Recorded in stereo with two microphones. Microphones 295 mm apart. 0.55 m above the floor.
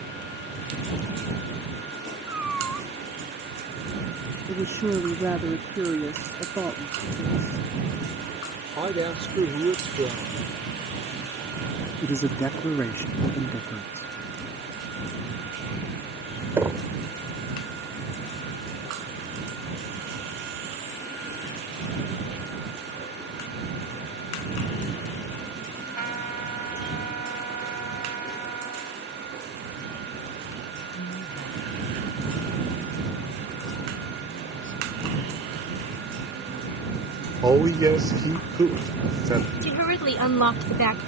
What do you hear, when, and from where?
2.3 s a cat meowing: 70° right (ahead or behind)
4.5 s a woman speaking: 10° right (ahead or behind)
8.8 s a woman speaking: 15° right (ahead or behind)
12.0 s a man speaking: 10° left (ahead or behind)
16.6 s knocking: 10° right (ahead or behind)
26.0 s a trumpet: 75° right (ahead or behind)
30.9 s a woman speaking: 65° left (ahead or behind)
37.4 s a man speaking: 10° right (ahead or behind)
39.6 s a woman speaking: 70° left (ahead or behind)